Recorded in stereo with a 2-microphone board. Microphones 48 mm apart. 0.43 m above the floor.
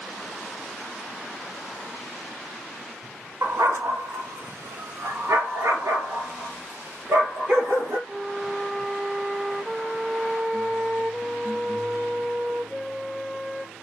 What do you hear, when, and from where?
3.4 s a dog barking: 70° right (ahead or behind), 1.0 m; by 8.0 s 50° right (ahead or behind), 2.5 m
8.1 s a flute: 30° right (ahead or behind), 1.6 m